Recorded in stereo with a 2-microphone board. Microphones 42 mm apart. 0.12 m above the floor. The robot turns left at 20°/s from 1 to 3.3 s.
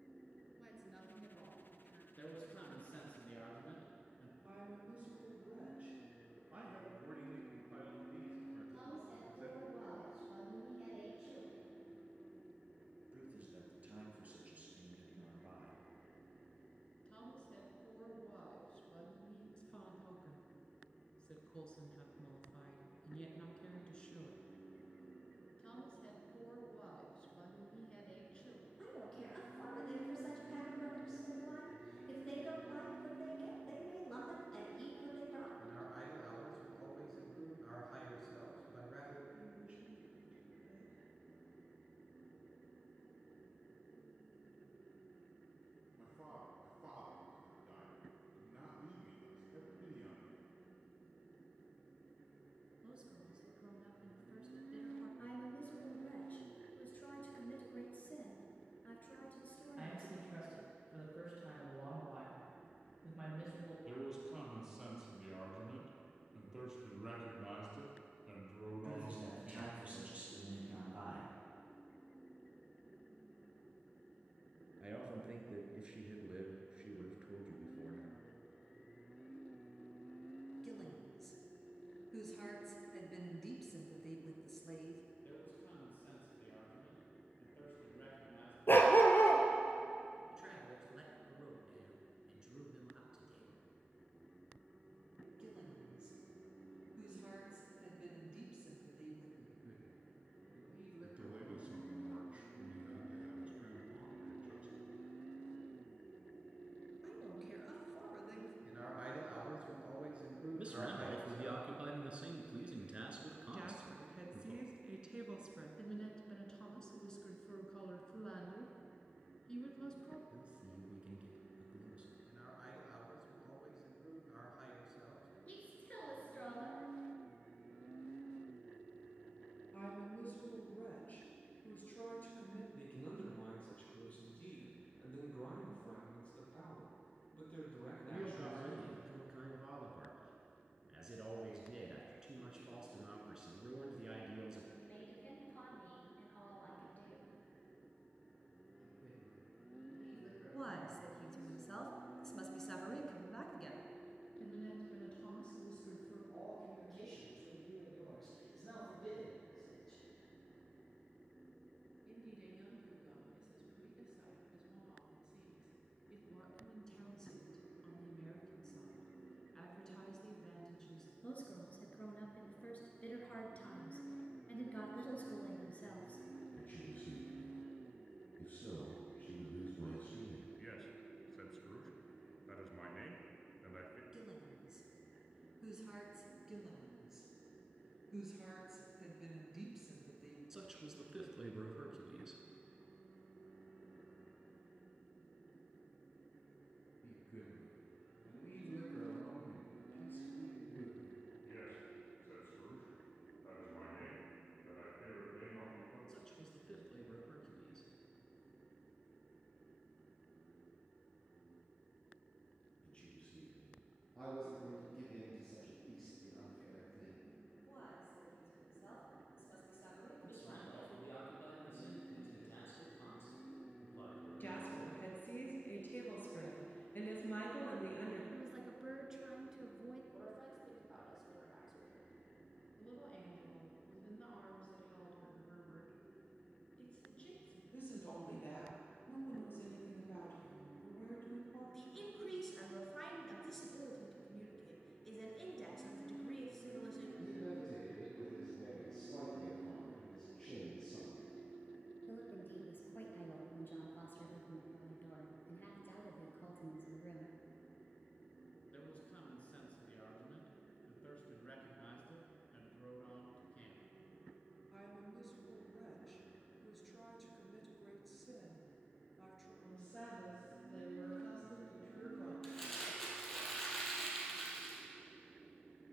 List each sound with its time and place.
0.6 s a woman speaking: 10° right (ahead or behind), 1.6 m; by 2.1 s 25° right (ahead or behind), 1.6 m
2.2 s a man speaking: 30° left (ahead or behind), 2 m; by 4.3 s 35° left (ahead or behind), 2 m
4.4 s a woman speaking: 30° right (ahead or behind), 3.5 m
6.5 s a man speaking: 35° right (ahead or behind), 1.3 m
8.7 s a woman speaking: 10° right (ahead or behind), 3 m
13.1 s a man speaking: 40° right (ahead or behind), 1.8 m
17.1 s a woman speaking: 25° left (ahead or behind), 1.6 m
19.6 s a woman speaking: 25° left (ahead or behind), 1.3 m
25.6 s a woman speaking: 25° left (ahead or behind), 1.5 m
28.8 s a woman speaking: 20° left (ahead or behind), 4 m
35.6 s a man speaking: 5° left (ahead or behind), 1.8 m
39.3 s a woman speaking: 30° right (ahead or behind), 2.5 m
46.0 s a man speaking: 10° right (ahead or behind), 2 m
52.8 s a woman speaking: 25° right (ahead or behind), 1.3 m
55.2 s a woman speaking: 40° left (ahead or behind), 1.4 m
59.8 s a man speaking: 10° right (ahead or behind), 2.5 m
63.9 s a man speaking: 10° right (ahead or behind), 3 m
68.8 s a man speaking: 30° right (ahead or behind), 3.5 m
74.8 s a man speaking: 25° right (ahead or behind), 1.4 m
80.6 s a woman speaking: 5° left (ahead or behind), 1.7 m
85.2 s a man speaking: 50° left (ahead or behind), 3 m
88.7 s a dog barking: 60° left (ahead or behind), 0.9 m
90.3 s a man speaking: 15° right (ahead or behind), 1.8 m
95.4 s a woman speaking: 25° right (ahead or behind), 3.5 m
99.4 s a man speaking: 30° right (ahead or behind), 1.3 m
101.0 s a man speaking: 35° right (ahead or behind), 1.7 m
107.0 s a woman speaking: 5° right (ahead or behind), 1.7 m
108.7 s a man speaking: 30° right (ahead or behind), 1.9 m
110.5 s a man speaking: 30° right (ahead or behind), 1.3 m
113.5 s a woman speaking: 25° right (ahead or behind), 1.1 m
115.8 s a woman speaking: 20° left (ahead or behind), 1.2 m
120.3 s a man speaking: 30° right (ahead or behind), 1.4 m
122.3 s a man speaking: 10° right (ahead or behind), 1.6 m
125.5 s a woman speaking: 35° left (ahead or behind), 2 m
129.7 s a woman speaking: 40° left (ahead or behind), 1.9 m
132.7 s a man speaking: 35° left (ahead or behind), 3.5 m
138.0 s a man speaking: 15° right (ahead or behind), 1.2 m
144.7 s a woman speaking: 45° left (ahead or behind), 2.5 m
148.8 s a man speaking: 10° left (ahead or behind), 1.9 m
150.5 s a woman speaking: 10° left (ahead or behind), 1.0 m
154.4 s a woman speaking: 30° left (ahead or behind), 1.5 m
156.3 s a man speaking: 5° left (ahead or behind), 4 m
162.1 s a woman speaking: 20° right (ahead or behind), 2.5 m
166.3 s a woman speaking: 15° left (ahead or behind), 1.1 m
171.2 s a woman speaking: 40° left (ahead or behind), 1.4 m
176.6 s a man speaking: 45° left (ahead or behind), 1.6 m
180.6 s a man speaking: 10° left (ahead or behind), 1.2 m
184.1 s a woman speaking: 15° right (ahead or behind), 1.4 m
186.5 s a woman speaking: 10° right (ahead or behind), 2.5 m
190.5 s a man speaking: 10° right (ahead or behind), 1.2 m
197.0 s a man speaking: 55° left (ahead or behind), 2.5 m
201.4 s a man speaking: 70° left (ahead or behind), 3.5 m
206.1 s a man speaking: 20° left (ahead or behind), 1.1 m
212.8 s a man speaking: 25° left (ahead or behind), 2.5 m
214.2 s a man speaking: 5° left (ahead or behind), 2.5 m
217.7 s a woman speaking: 65° left (ahead or behind), 3.5 m
220.2 s a man speaking: 65° left (ahead or behind), 3 m
224.4 s a woman speaking: 50° left (ahead or behind), 2 m
228.3 s a woman speaking: 15° right (ahead or behind), 1.4 m
230.1 s a woman speaking: 5° right (ahead or behind), 3.5 m
232.8 s a woman speaking: 30° left (ahead or behind), 1.9 m
237.7 s a woman speaking: 60° left (ahead or behind), 3.5 m
241.7 s a woman speaking: 10° left (ahead or behind), 1.9 m
247.2 s a man speaking: 10° left (ahead or behind), 2.5 m
252.1 s a woman speaking: 55° left (ahead or behind), 1.8 m
258.7 s a man speaking: 35° left (ahead or behind), 1.5 m
264.7 s a woman speaking: centre (ahead or behind), 1.7 m
269.6 s a woman speaking: 25° left (ahead or behind), 2.5 m
272.4 s crumpling: 5° left (ahead or behind), 2.5 m